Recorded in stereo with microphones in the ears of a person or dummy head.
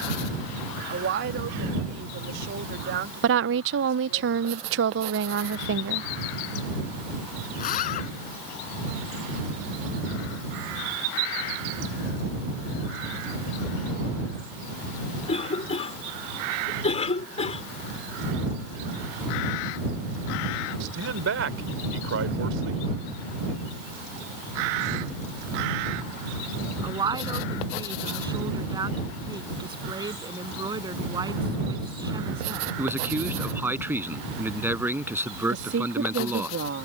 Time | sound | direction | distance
0.9 | a woman speaking | 60° right (ahead or behind) | ?
3.2 | a woman speaking | 70° right (ahead or behind) | ?
7.5 | a zipper | 45° left (ahead or behind) | ?
15.3 | a cough | 35° left (ahead or behind) | ?
20.8 | a man speaking | 85° right | ?
26.8 | a woman speaking | 25° right (ahead or behind) | ?
32.8 | a man speaking | 15° right (ahead or behind) | ?
35.5 | a woman speaking | 65° right (ahead or behind) | ?